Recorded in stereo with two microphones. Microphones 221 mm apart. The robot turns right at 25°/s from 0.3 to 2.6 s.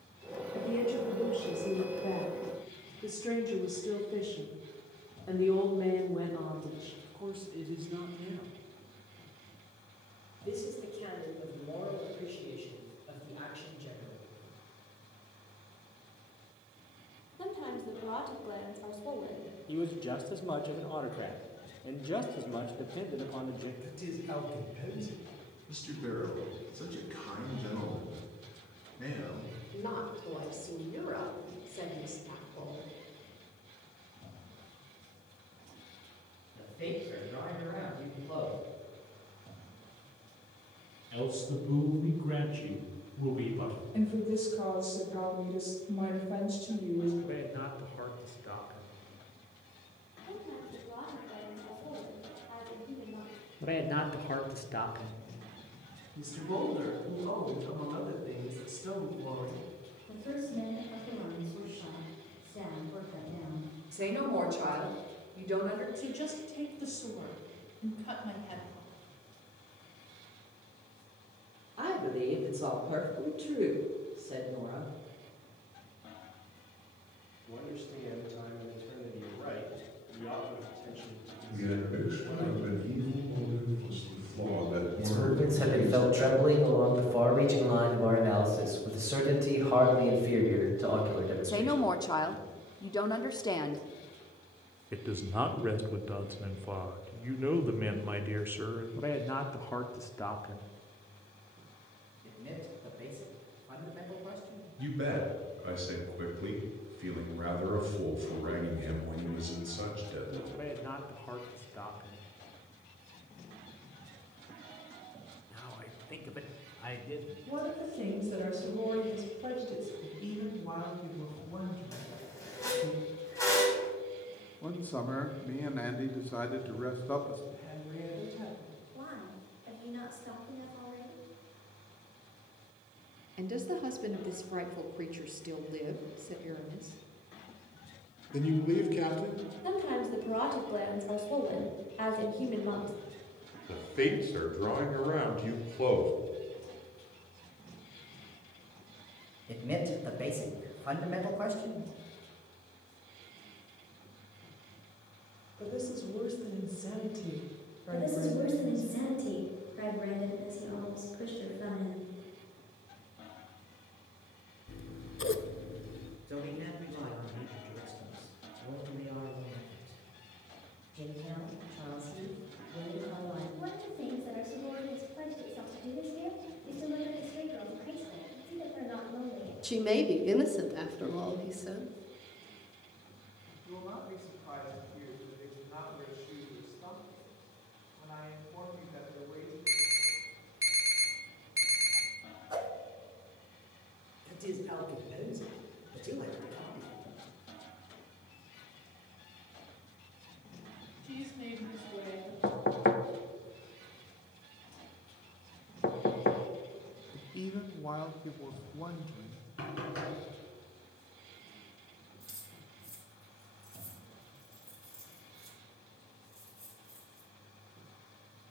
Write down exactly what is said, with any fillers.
At the edge of the bushes, he looked back. The stranger was still fishing, and the old man went on. Of course, it is not now. This is the canon of moral appreciation of the action generated. Sometimes the parotid glands are swollen. He was just as much of an autocrat, and just as much dependent upon the gen- That is Alcapente. Mister Barrow, such a kind gentleman. Ma'am. Not like Signora, said Miss Stackpole. The fakes are drawing around you below. Else the boon we grant you will be but. And for this cause, said Gauletus, my offense to you is command not to heart this doctrine. Command not to heart this doctrine. Mister Boulder, who owned, among other things, a stone quarry. The first men of the lines were shot, stabbed, or cut down. Say no more, child. You don't understand. So just take the sword and cut my head off. I believe it's all perfectly true, said Nora. To understand time and eternity right, we ought to have attention to the ambition of an evil motive was the flaw that its movements have been felt trembling along the far-reaching line of our analysis with a certainty hardly inferior to ocular demonstration. Say no more, child. You don't understand. It does not rest with Dodson and Fogg. You know the men, my dear sir. But I had not to heart this doctrine. Admit the basic, fundamental question? You bet, I said quickly, feeling rather a fool for ragging him when he was in such deadly. But I had not to heart this doctrine. Now I think of it, I did. One of the things that our sorority has pledged itself, even while we were wondering. One summer, me and Andy decided to rest up as Henrietta Temple. Why? Have you not stopped enough already? And does the husband of this frightful creature still live? Said Aramis. Then you believe, Captain? Sometimes the parotid glands are swollen, as in human monks. The fates are drawing around you close. Admit the basic, fundamental question. But this is worse than insanity. But this is worse than insanity, cried Brandon as he almost pushed her from him. So we can't rely on nature to rescue us. Only our own efforts. Jane Hill, Charles Heath, William Carlyle. One of the things that our sorority has pledged itself to do this year is to look at the stray girls in high school and see that they're not lonely. She may be innocent after all, he said. You will not be surprised to hear that they do not wear shoes or stockings when I inform you that their waist. That is Alcapente. But you like the copy. She's made his way. Even while he was wondering.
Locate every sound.
0.5 s a woman speaking: 105° left, 1.3 m; by 6.9 s 155° left, 1.3 m
7.0 s a man speaking: 20° right (ahead or behind), 0.9 m
10.4 s a man speaking: 30° left (ahead or behind), 3 m
17.4 s a woman speaking: 25° left (ahead or behind), 1.7 m
19.7 s a man speaking: 20° left (ahead or behind), 0.9 m
23.8 s a man speaking: 40° left (ahead or behind), 3 m
25.7 s a man speaking: 5° left (ahead or behind), 4.5 m
29.7 s a woman speaking: 35° left (ahead or behind), 2.5 m
36.5 s a man speaking: 60° left (ahead or behind), 4.5 m
41.1 s a man speaking: 70° left (ahead or behind), 4.5 m
43.9 s a woman speaking: 25° left (ahead or behind), 3.5 m
47.2 s a man speaking: 55° left (ahead or behind), 1.4 m
50.3 s a woman speaking: 30° left (ahead or behind), 3 m
53.6 s a man speaking: 45° left (ahead or behind), 1.0 m
56.1 s a woman speaking: 80° right, 3.5 m
60.1 s a woman speaking: 45° left (ahead or behind), 3 m
63.9 s a woman speaking: 50° right (ahead or behind), 2.5 m
66.0 s a woman speaking: 30° left (ahead or behind), 2.5 m
71.8 s a woman speaking: 25° right (ahead or behind), 1.4 m
77.5 s a man speaking: 30° left (ahead or behind), 3.5 m
81.5 s a man speaking: 70° right (ahead or behind), 3.5 m
85.0 s a man speaking: 15° right (ahead or behind), 3 m
91.4 s a woman speaking: 20° left (ahead or behind), 0.6 m
94.9 s a man speaking: 10° right (ahead or behind), 0.9 m
99.0 s a man speaking: 15° left (ahead or behind), 0.7 m
102.2 s a man speaking: 10° right (ahead or behind), 5 m
104.8 s a man speaking: 60° right (ahead or behind), 2.5 m
110.5 s a man speaking: 10° left (ahead or behind), 1.0 m
115.5 s a man speaking: 10° left (ahead or behind), 1.2 m
117.5 s a woman speaking: 30° right (ahead or behind), 3 m
120.0 s a man speaking: 20° left (ahead or behind), 4 m
121.9 s a squeak: 15° left (ahead or behind), 2 m
124.6 s a man speaking: 10° left (ahead or behind), 1.0 m
127.5 s a woman speaking: 10° left (ahead or behind), 3 m
128.9 s a woman speaking: 55° right (ahead or behind), 2.5 m
133.4 s a woman speaking: 40° right (ahead or behind), 0.9 m
138.3 s a man speaking: 40° left (ahead or behind), 1.1 m
139.6 s a woman speaking: 35° left (ahead or behind), 2 m
143.7 s a man speaking: 40° left (ahead or behind), 1.3 m
149.5 s a man speaking: 10° right (ahead or behind), 2 m
155.6 s a woman speaking: 20° left (ahead or behind), 2 m
157.9 s a woman speaking: 55° left (ahead or behind), 2.5 m
164.7 s scissors: 65° left (ahead or behind), 0.5 m
166.3 s a man speaking: 55° right (ahead or behind), 1.3 m
170.9 s a woman speaking: 10° right (ahead or behind), 2 m
173.6 s a woman speaking: 5° right (ahead or behind), 3 m
179.6 s a woman speaking: centre (ahead or behind), 1.0 m
183.7 s a woman speaking: 15° left (ahead or behind), 4.5 m
189.7 s an alarm: 70° right (ahead or behind), 3 m
192.5 s a whoosh: 20° right (ahead or behind), 0.9 m
194.2 s a man speaking: 40° right (ahead or behind), 2 m
201.0 s a woman speaking: 35° left (ahead or behind), 3 m
202.4 s knocking: 45° left (ahead or behind), 0.6 m
207.1 s a man speaking: 20° left (ahead or behind), 0.7 m
209.6 s knocking: 70° left (ahead or behind), 3.5 m
212.2 s keys jangling: 70° right (ahead or behind), 3.5 m